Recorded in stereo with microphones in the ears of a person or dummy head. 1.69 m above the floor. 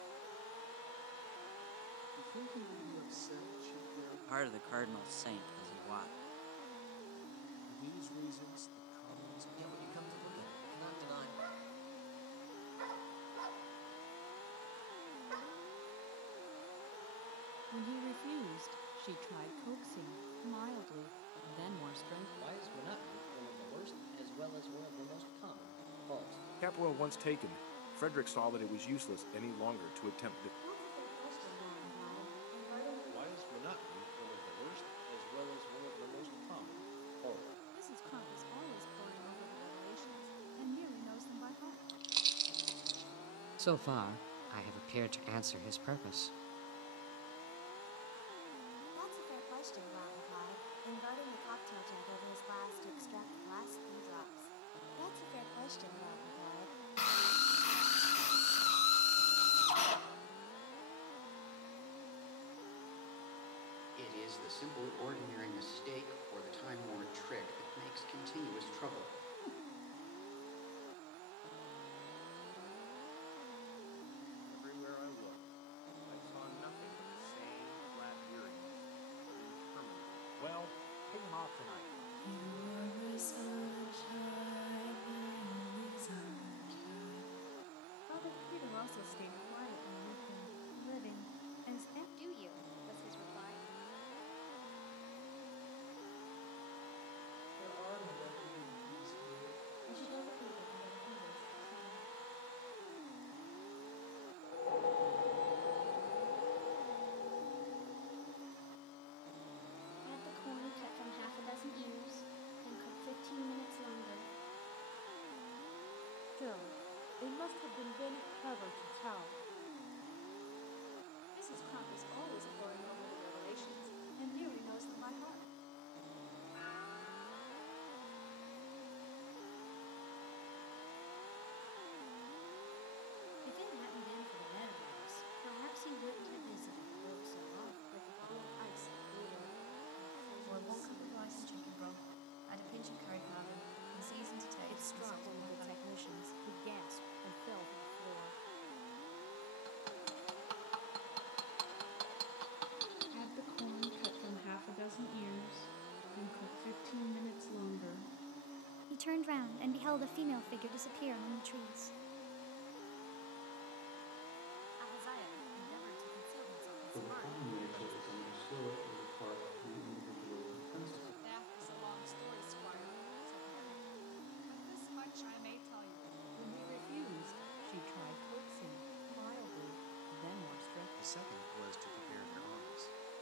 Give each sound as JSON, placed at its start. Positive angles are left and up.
{"t": 2.2, "sound": "a man speaking", "side_deg": -70, "distance_m": 3.5}
{"t": 4.3, "sound": "a man speaking", "side_deg": -80, "distance_m": 0.6}
{"t": 7.7, "sound": "a man speaking", "side_deg": 80, "distance_m": 1.3}
{"t": 9.6, "sound": "a man speaking", "side_deg": -85, "distance_m": 3.5}
{"t": 11.4, "sound": "a dog barking", "side_deg": -65, "distance_m": 3.0}
{"t": 17.7, "sound": "a woman speaking", "side_deg": -55, "distance_m": 0.6}
{"t": 22.4, "sound": "a man speaking", "side_deg": -30, "distance_m": 2.5}
{"t": 26.6, "sound": "a man speaking", "side_deg": 50, "distance_m": 0.6}
{"t": 30.6, "sound": "a woman speaking", "side_deg": -50, "distance_m": 6.5}
{"t": 33.1, "sound": "a man speaking", "side_deg": -40, "distance_m": 2.5}
{"t": 37.7, "sound": "a woman speaking", "side_deg": -65, "distance_m": 0.6}
{"t": 41.9, "sound": "a pop", "side_deg": -20, "distance_m": 2.0}
{"t": 43.6, "sound": "a man speaking", "side_deg": -80, "distance_m": 0.5}
{"t": 49.0, "sound": "a woman speaking", "side_deg": 75, "distance_m": 1.8}
{"t": 55.0, "sound": "a woman speaking", "side_deg": 45, "distance_m": 0.9}
{"t": 57.0, "sound": "a scream", "side_deg": 40, "distance_m": 3.0}
{"t": 64.0, "sound": "a man speaking", "side_deg": 5, "distance_m": 5.0}
{"t": 69.4, "sound": "a cat meowing", "side_deg": 30, "distance_m": 1.8}
{"t": 74.5, "sound": "a man speaking", "side_deg": 60, "distance_m": 1.5}
{"t": 80.4, "sound": "a man speaking", "side_deg": 15, "distance_m": 2.0}
{"t": 82.0, "sound": "singing", "side_deg": 80, "distance_m": 7.0}
{"t": 88.1, "sound": "a woman speaking", "side_deg": 50, "distance_m": 1.4}
{"t": 92.2, "sound": "a woman speaking", "side_deg": 0, "distance_m": 1.6}
{"t": 97.6, "sound": "a woman speaking", "side_deg": 25, "distance_m": 7.5}
{"t": 99.9, "sound": "a woman speaking", "side_deg": 45, "distance_m": 4.5}
{"t": 104.4, "sound": "a whoosh", "side_deg": 55, "distance_m": 0.7}
{"t": 110.0, "sound": "a woman speaking", "side_deg": 25, "distance_m": 3.5}
{"t": 116.4, "sound": "a woman speaking", "side_deg": 10, "distance_m": 1.4}
{"t": 121.3, "sound": "a woman speaking", "side_deg": 65, "distance_m": 6.0}
{"t": 126.5, "sound": "a bell", "side_deg": 75, "distance_m": 9.5}
{"t": 133.4, "sound": "a woman speaking", "side_deg": 65, "distance_m": 2.5}
{"t": 137.9, "sound": "a woman speaking", "side_deg": -55, "distance_m": 2.5}
{"t": 140.5, "sound": "a woman speaking", "side_deg": -65, "distance_m": 2.5}
{"t": 144.7, "sound": "a woman speaking", "side_deg": -55, "distance_m": 0.8}
{"t": 149.7, "sound": "hammering", "side_deg": -60, "distance_m": 3.5}
{"t": 153.1, "sound": "a woman speaking", "side_deg": 50, "distance_m": 2.0}
{"t": 158.9, "sound": "a woman speaking", "side_deg": -45, "distance_m": 0.5}
{"t": 164.8, "sound": "a woman speaking", "side_deg": -55, "distance_m": 1.1}
{"t": 166.9, "sound": "a man speaking", "side_deg": 25, "distance_m": 5.5}
{"t": 171.2, "sound": "a woman speaking", "side_deg": -65, "distance_m": 2.0}
{"t": 176.4, "sound": "a woman speaking", "side_deg": -50, "distance_m": 1.5}
{"t": 181.0, "sound": "a man speaking", "side_deg": -75, "distance_m": 1.8}